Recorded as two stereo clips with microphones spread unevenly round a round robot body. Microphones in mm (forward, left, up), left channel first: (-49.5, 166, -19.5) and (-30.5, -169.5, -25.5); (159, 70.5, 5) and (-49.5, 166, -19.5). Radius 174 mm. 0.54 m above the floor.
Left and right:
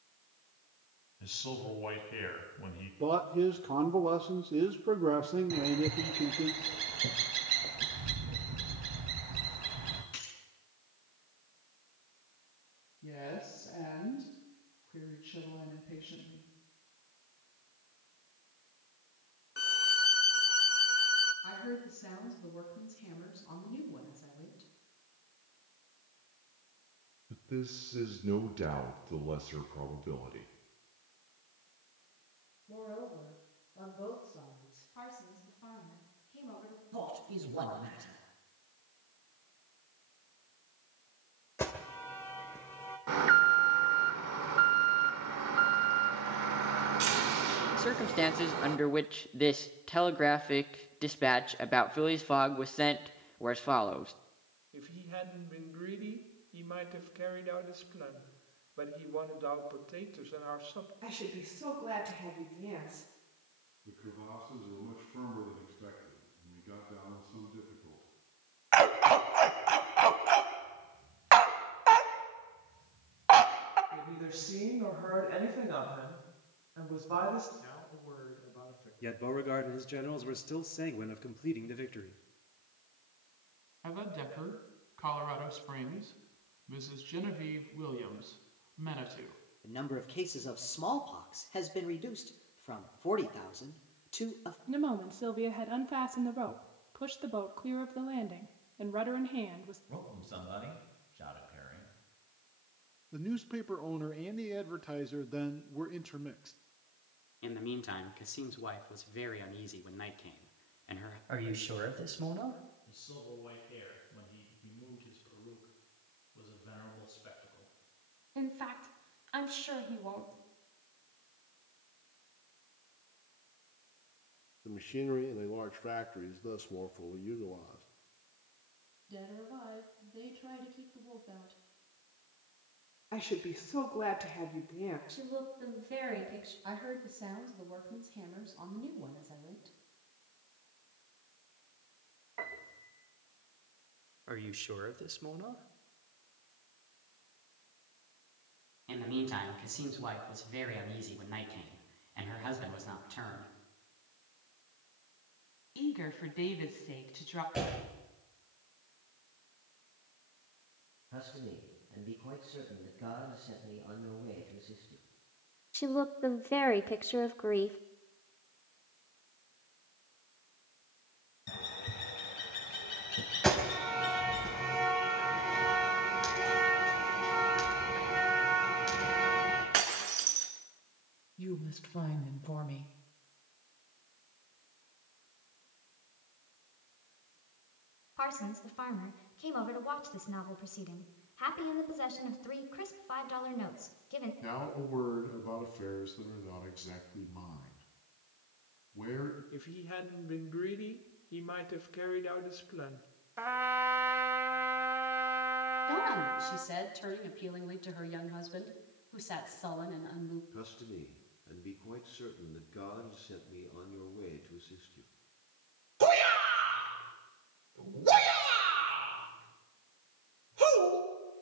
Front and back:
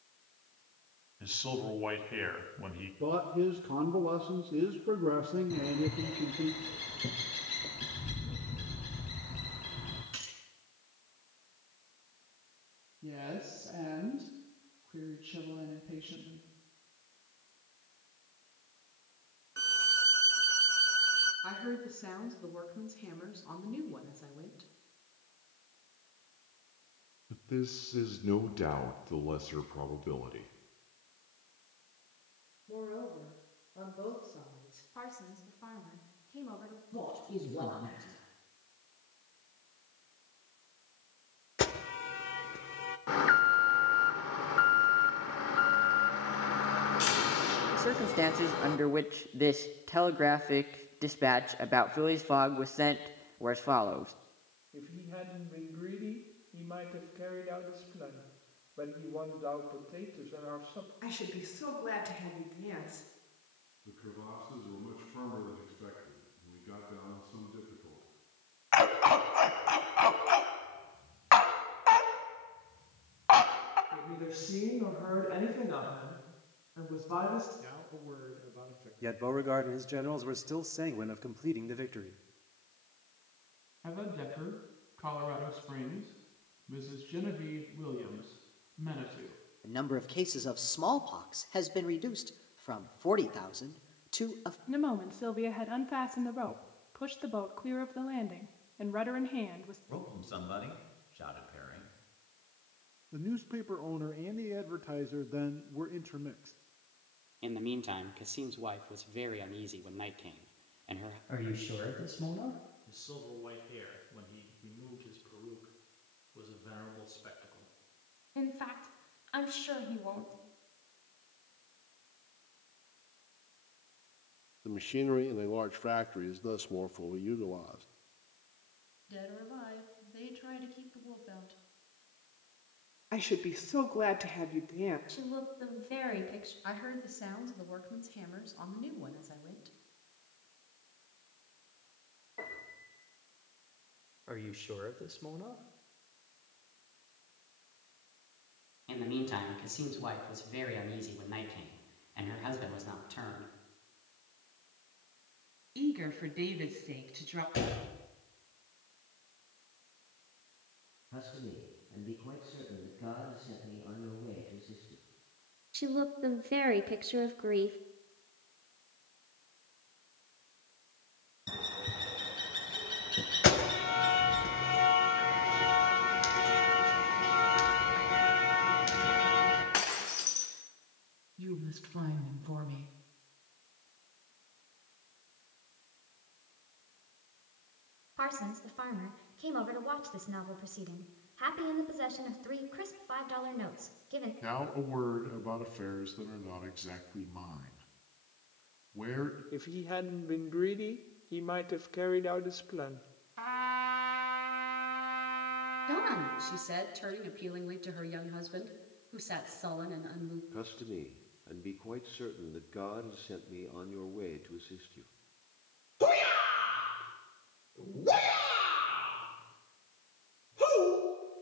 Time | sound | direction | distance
1.2 | a man speaking | 75° left | 4 m
3.0 | a man speaking | 155° right | 1.1 m
5.5 | a bird | 95° right | 2.5 m
10.1 | keys jangling | 130° left | 3.5 m
13.0 | a woman speaking | 90° left | 4 m
19.6 | a violin | 150° left | 1.5 m
21.4 | a woman speaking | 60° left | 7 m
27.3 | a man speaking | 30° right | 1.3 m
32.7 | a woman speaking | 25° left | 10 m
34.9 | a woman speaking | 55° left | 8 m
36.9 | a man speaking | 95° right | 8 m
41.6 | an alarm | 10° left | 1.4 m
43.1 | an alarm | 50° right | 1.7 m
47.8 | a man speaking | 175° left | 0.6 m
54.7 | a woman speaking | 125° right | 3 m
61.0 | a woman speaking | 10° right | 8 m
63.9 | a man speaking | 35° right | 7 m
68.7 | a dog barking | 60° right | 1.5 m
73.9 | a woman speaking | 70° right | 5 m
77.6 | a man speaking | 105° left | 5.5 m
79.0 | a man speaking | 115° left | 1.2 m
83.8 | a woman speaking | 115° right | 4 m
89.6 | a man speaking | 40° left | 1.3 m
94.7 | a woman speaking | 125° right | 1.0 m
99.9 | a man speaking | 25° right | 3.5 m
103.1 | a man speaking | 170° right | 0.7 m
107.4 | a man speaking | 120° left | 1.6 m
111.3 | a man speaking | 100° right | 3 m
112.9 | a man speaking | 50° left | 6.5 m
118.3 | a woman speaking | 50° right | 3 m
124.7 | a man speaking | 35° left | 0.9 m
129.1 | a woman speaking | 10° right | 3 m
133.1 | a woman speaking | 25° left | 1.3 m
135.1 | a woman speaking | 25° right | 4 m
136.6 | a woman speaking | 10° right | 3.5 m
142.4 | a piano | 95° right | 4.5 m
144.3 | a man speaking | 120° right | 1.2 m
148.9 | a man speaking | 50° right | 5 m
155.8 | a woman speaking | 110° left | 4 m
157.5 | a door slam | straight ahead | 8.5 m
161.1 | a man speaking | 70° right | 4.5 m
165.7 | a woman speaking | 175° left | 0.9 m
171.5 | a bird | 85° left | 4.5 m
173.4 | an alarm | 5° left | 5 m
179.7 | breaking glass | 70° right | 3 m
181.4 | a woman speaking | 160° left | 1.6 m
188.2 | a woman speaking | 135° left | 2.5 m
194.4 | a man speaking | 60° left | 4 m
199.5 | a woman speaking | 50° left | 1.4 m
203.4 | a trumpet | 170° right | 1.1 m
205.9 | a woman speaking | 115° left | 4 m
210.5 | a man speaking | 65° left | 1.6 m
216.0 | a shout | 90° right | 7.5 m